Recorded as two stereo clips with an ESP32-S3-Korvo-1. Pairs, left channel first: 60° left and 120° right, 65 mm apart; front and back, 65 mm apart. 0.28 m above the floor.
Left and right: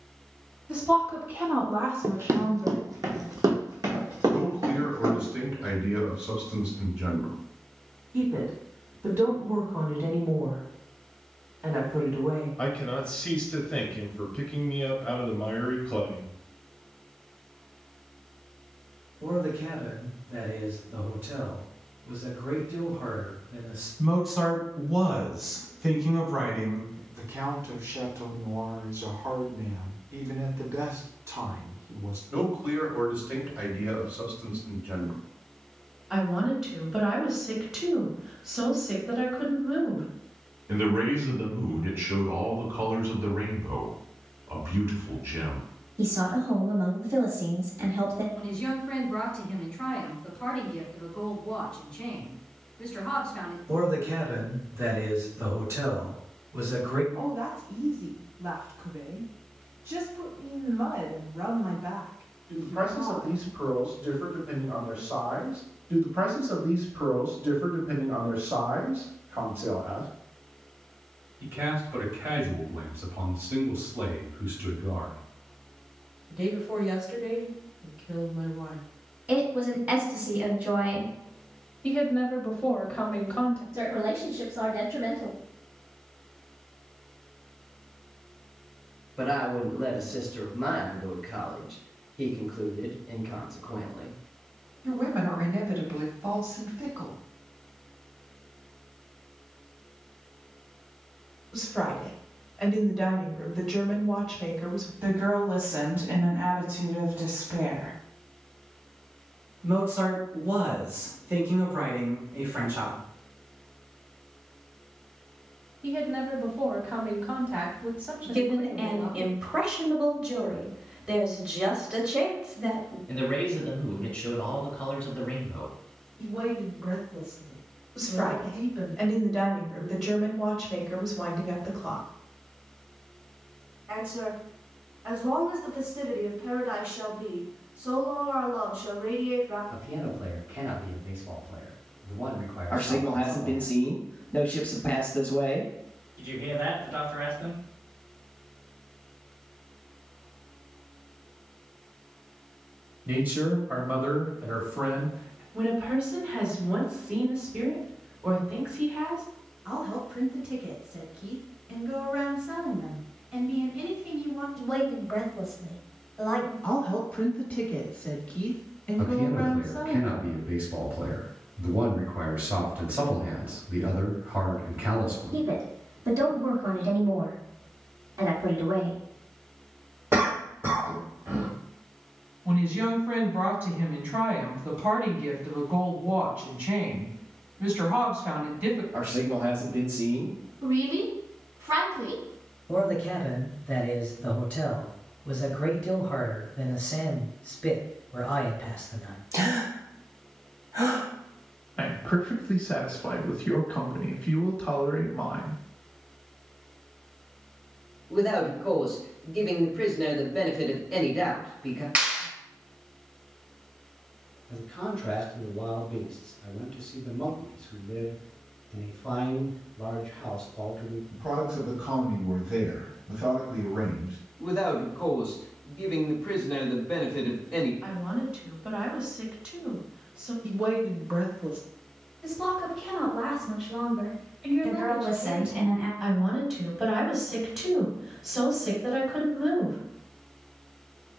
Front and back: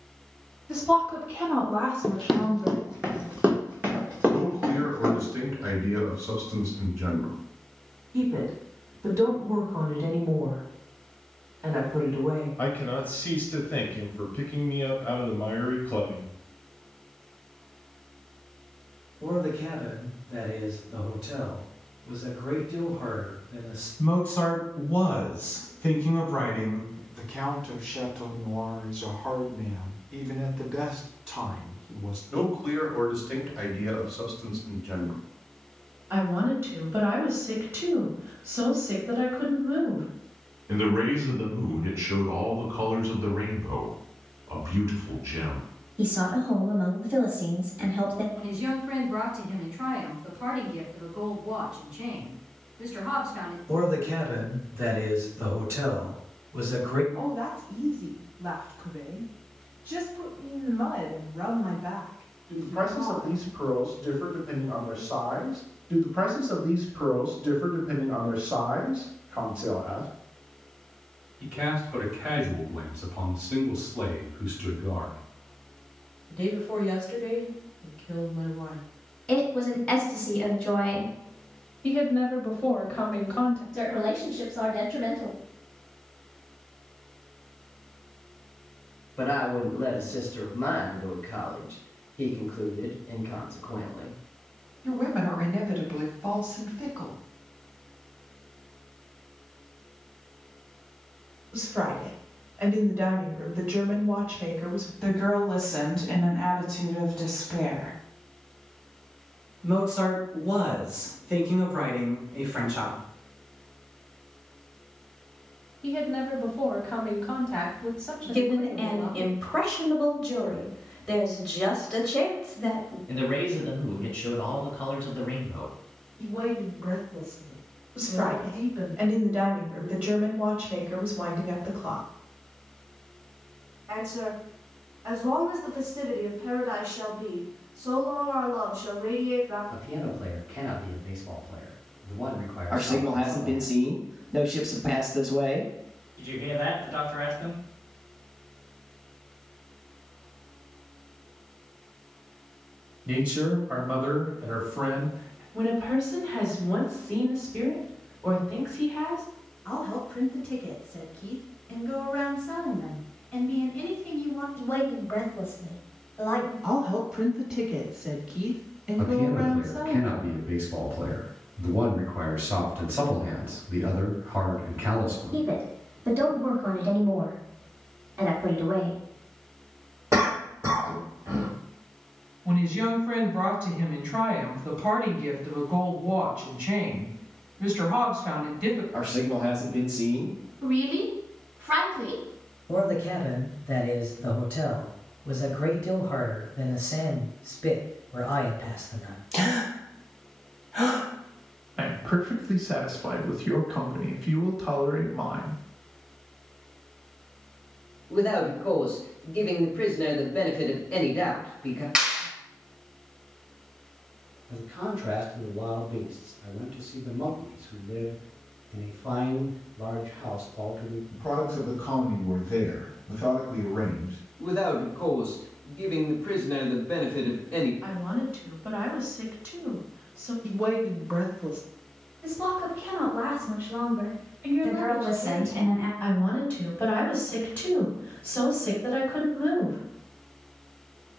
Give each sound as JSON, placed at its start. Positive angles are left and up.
{"t": 0.7, "sound": "a woman speaking", "azimuth_deg": -130, "distance_m": 1.2}
{"t": 2.0, "sound": "running footsteps", "azimuth_deg": -75, "distance_m": 0.6}
{"t": 4.3, "sound": "a man speaking", "azimuth_deg": 180, "distance_m": 1.2}
{"t": 8.1, "sound": "a woman speaking", "azimuth_deg": -155, "distance_m": 1.9}
{"t": 12.6, "sound": "a man speaking", "azimuth_deg": 15, "distance_m": 0.9}
{"t": 19.2, "sound": "a man speaking", "azimuth_deg": -110, "distance_m": 1.8}
{"t": 24.0, "sound": "a man speaking", "azimuth_deg": -35, "distance_m": 1.1}
{"t": 27.1, "sound": "a man speaking", "azimuth_deg": -100, "distance_m": 2.0}
{"t": 32.3, "sound": "a man speaking", "azimuth_deg": -90, "distance_m": 1.1}
{"t": 36.1, "sound": "a woman speaking", "azimuth_deg": 165, "distance_m": 1.2}
{"t": 40.7, "sound": "a man speaking", "azimuth_deg": -155, "distance_m": 1.5}
{"t": 46.0, "sound": "a woman speaking", "azimuth_deg": -120, "distance_m": 1.4}
{"t": 48.3, "sound": "a woman speaking", "azimuth_deg": 125, "distance_m": 1.6}
{"t": 53.7, "sound": "a man speaking", "azimuth_deg": -145, "distance_m": 1.9}
{"t": 57.1, "sound": "a woman speaking", "azimuth_deg": -130, "distance_m": 1.7}
{"t": 62.5, "sound": "a man speaking", "azimuth_deg": -95, "distance_m": 1.4}
{"t": 65.9, "sound": "a man speaking", "azimuth_deg": -120, "distance_m": 1.0}
{"t": 71.4, "sound": "a man speaking", "azimuth_deg": -110, "distance_m": 2.0}
{"t": 76.3, "sound": "a woman speaking", "azimuth_deg": -55, "distance_m": 1.3}
{"t": 79.3, "sound": "a woman speaking", "azimuth_deg": -70, "distance_m": 1.4}
{"t": 81.8, "sound": "a woman speaking", "azimuth_deg": 25, "distance_m": 1.0}
{"t": 83.7, "sound": "a woman speaking", "azimuth_deg": -105, "distance_m": 2.0}
{"t": 89.2, "sound": "a woman speaking", "azimuth_deg": -35, "distance_m": 1.0}
{"t": 94.8, "sound": "a woman speaking", "azimuth_deg": -120, "distance_m": 1.3}
{"t": 101.5, "sound": "a woman speaking", "azimuth_deg": 155, "distance_m": 1.5}
{"t": 105.0, "sound": "a woman speaking", "azimuth_deg": -80, "distance_m": 1.4}
{"t": 109.6, "sound": "a man speaking", "azimuth_deg": -105, "distance_m": 1.3}
{"t": 115.8, "sound": "a woman speaking", "azimuth_deg": -70, "distance_m": 1.2}
{"t": 118.2, "sound": "a woman speaking", "azimuth_deg": -75, "distance_m": 1.0}
{"t": 123.1, "sound": "a man speaking", "azimuth_deg": 30, "distance_m": 1.2}
{"t": 126.2, "sound": "a woman speaking", "azimuth_deg": -175, "distance_m": 1.5}
{"t": 128.0, "sound": "a woman speaking", "azimuth_deg": 150, "distance_m": 1.5}
{"t": 133.9, "sound": "a woman speaking", "azimuth_deg": -160, "distance_m": 1.6}
{"t": 139.7, "sound": "a man speaking", "azimuth_deg": -105, "distance_m": 1.9}
{"t": 142.7, "sound": "a man speaking", "azimuth_deg": 105, "distance_m": 1.0}
{"t": 146.2, "sound": "a man speaking", "azimuth_deg": -135, "distance_m": 2.0}
{"t": 153.1, "sound": "a man speaking", "azimuth_deg": -130, "distance_m": 1.4}
{"t": 155.5, "sound": "a woman speaking", "azimuth_deg": -105, "distance_m": 1.4}
{"t": 159.7, "sound": "a woman speaking", "azimuth_deg": -60, "distance_m": 1.6}
{"t": 164.6, "sound": "a woman speaking", "azimuth_deg": -25, "distance_m": 1.0}
{"t": 166.6, "sound": "a woman speaking", "azimuth_deg": 110, "distance_m": 1.1}
{"t": 169.0, "sound": "a man speaking", "azimuth_deg": -155, "distance_m": 1.7}
{"t": 175.3, "sound": "a woman speaking", "azimuth_deg": -130, "distance_m": 1.9}
{"t": 180.1, "sound": "a cough", "azimuth_deg": -160, "distance_m": 1.5}
{"t": 182.4, "sound": "a woman speaking", "azimuth_deg": -125, "distance_m": 1.4}
{"t": 188.9, "sound": "a man speaking", "azimuth_deg": -100, "distance_m": 1.6}
{"t": 190.6, "sound": "a woman speaking", "azimuth_deg": -120, "distance_m": 1.9}
{"t": 192.7, "sound": "a man speaking", "azimuth_deg": 20, "distance_m": 1.1}
{"t": 199.3, "sound": "a gasp", "azimuth_deg": -90, "distance_m": 1.2}
{"t": 201.8, "sound": "a man speaking", "azimuth_deg": 95, "distance_m": 1.0}
{"t": 208.1, "sound": "a man speaking", "azimuth_deg": -20, "distance_m": 1.0}
{"t": 211.9, "sound": "a clap", "azimuth_deg": -120, "distance_m": 0.7}
{"t": 214.5, "sound": "a man speaking", "azimuth_deg": 125, "distance_m": 1.7}
{"t": 221.1, "sound": "a man speaking", "azimuth_deg": -65, "distance_m": 1.2}
{"t": 224.4, "sound": "a man speaking", "azimuth_deg": 30, "distance_m": 0.9}
{"t": 227.8, "sound": "a woman speaking", "azimuth_deg": -175, "distance_m": 1.4}
{"t": 230.4, "sound": "a woman speaking", "azimuth_deg": -140, "distance_m": 1.2}
{"t": 232.2, "sound": "a woman speaking", "azimuth_deg": 170, "distance_m": 1.6}
{"t": 234.6, "sound": "a woman speaking", "azimuth_deg": 180, "distance_m": 1.6}
{"t": 236.0, "sound": "a woman speaking", "azimuth_deg": -40, "distance_m": 1.3}